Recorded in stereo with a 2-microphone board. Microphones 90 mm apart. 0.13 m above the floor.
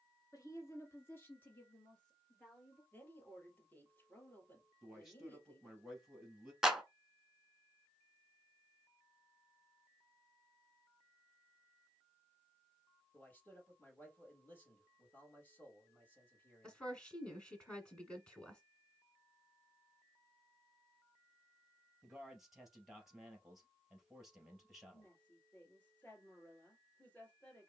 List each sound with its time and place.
0.3 s a woman speaking: 40° left (ahead or behind), 2 m; by 2.8 s centre (ahead or behind), 3.5 m
2.9 s a woman speaking: 20° left (ahead or behind), 3 m
4.8 s a man speaking: 5° right (ahead or behind), 3 m
6.6 s a clap: 5° right (ahead or behind), 0.9 m
13.1 s a man speaking: 15° left (ahead or behind), 4 m
16.6 s a woman speaking: 10° left (ahead or behind), 1.5 m
22.0 s a man speaking: 5° right (ahead or behind), 2.5 m
24.9 s a woman speaking: 15° left (ahead or behind), 3 m